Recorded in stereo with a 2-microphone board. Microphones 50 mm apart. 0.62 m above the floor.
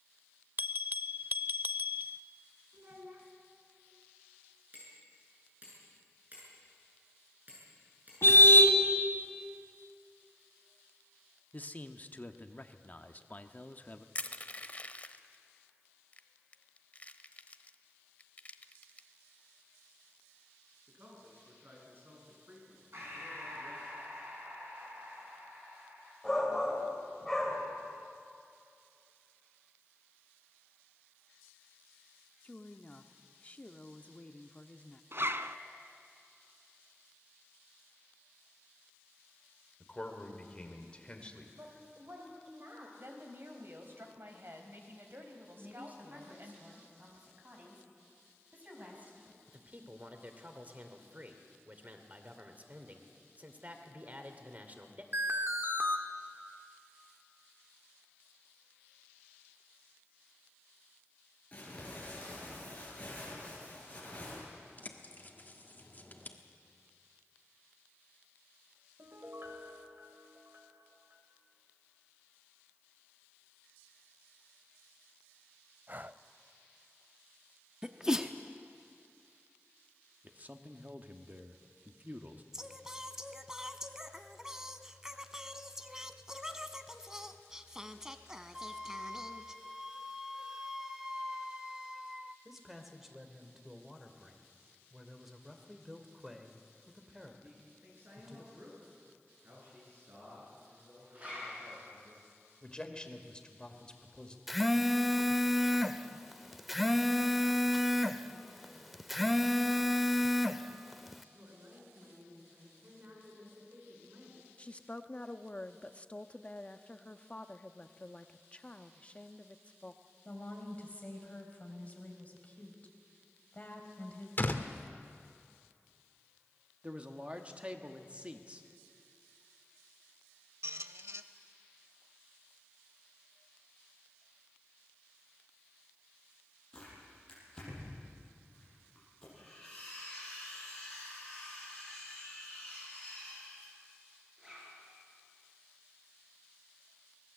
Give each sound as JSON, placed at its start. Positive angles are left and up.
{"t": 0.6, "sound": "a bell", "side_deg": -40, "distance_m": 0.5}
{"t": 2.7, "sound": "a child speaking", "side_deg": -40, "distance_m": 3.5}
{"t": 4.7, "sound": "hammering", "side_deg": -35, "distance_m": 7.5}
{"t": 8.2, "sound": "a car horn", "side_deg": 60, "distance_m": 2.0}
{"t": 11.5, "sound": "a man speaking", "side_deg": 35, "distance_m": 1.0}
{"t": 14.2, "sound": "crushing", "side_deg": 35, "distance_m": 0.9}
{"t": 20.9, "sound": "a man speaking", "side_deg": -45, "distance_m": 6.0}
{"t": 22.9, "sound": "breathing", "side_deg": -55, "distance_m": 5.5}
{"t": 26.2, "sound": "a shout", "side_deg": 5, "distance_m": 3.5}
{"t": 32.4, "sound": "a woman speaking", "side_deg": 30, "distance_m": 0.9}
{"t": 35.1, "sound": "a zipper", "side_deg": -60, "distance_m": 0.8}
{"t": 39.8, "sound": "a man speaking", "side_deg": 25, "distance_m": 2.5}
{"t": 41.6, "sound": "a woman speaking", "side_deg": -55, "distance_m": 3.0}
{"t": 43.0, "sound": "a woman speaking", "side_deg": -50, "distance_m": 3.0}
{"t": 45.6, "sound": "a woman speaking", "side_deg": -30, "distance_m": 5.0}
{"t": 49.5, "sound": "a man speaking", "side_deg": -35, "distance_m": 2.0}
{"t": 55.1, "sound": "an alarm", "side_deg": -50, "distance_m": 1.5}
{"t": 61.5, "sound": "crumpling", "side_deg": 25, "distance_m": 8.0}
{"t": 64.8, "sound": "a bird", "side_deg": 35, "distance_m": 1.4}
{"t": 69.0, "sound": "a piano", "side_deg": -55, "distance_m": 1.6}
{"t": 75.9, "sound": "breathing", "side_deg": -40, "distance_m": 0.5}
{"t": 77.8, "sound": "a sneeze", "side_deg": -15, "distance_m": 0.7}
{"t": 80.2, "sound": "a man speaking", "side_deg": -35, "distance_m": 1.2}
{"t": 82.5, "sound": "singing", "side_deg": -10, "distance_m": 0.9}
{"t": 88.5, "sound": "a flute", "side_deg": -10, "distance_m": 0.8}
{"t": 92.5, "sound": "a man speaking", "side_deg": -5, "distance_m": 2.0}
{"t": 97.4, "sound": "a man speaking", "side_deg": -45, "distance_m": 7.5}
{"t": 101.2, "sound": "a zipper", "side_deg": -30, "distance_m": 7.0}
{"t": 102.6, "sound": "a man speaking", "side_deg": 15, "distance_m": 2.0}
{"t": 104.5, "sound": "a phone buzzing", "side_deg": -5, "distance_m": 0.6}
{"t": 111.3, "sound": "a woman speaking", "side_deg": -50, "distance_m": 7.0}
{"t": 114.6, "sound": "a woman speaking", "side_deg": 25, "distance_m": 0.8}
{"t": 120.2, "sound": "a woman speaking", "side_deg": 30, "distance_m": 3.5}
{"t": 124.4, "sound": "a door slam", "side_deg": 40, "distance_m": 1.1}
{"t": 126.8, "sound": "a man speaking", "side_deg": -25, "distance_m": 1.3}
{"t": 130.6, "sound": "a squeak", "side_deg": -65, "distance_m": 0.8}
{"t": 136.7, "sound": "tearing paper", "side_deg": 15, "distance_m": 8.0}
{"t": 139.3, "sound": "cutlery clinking", "side_deg": 10, "distance_m": 10.0}
{"t": 144.4, "sound": "a zipper", "side_deg": -15, "distance_m": 6.5}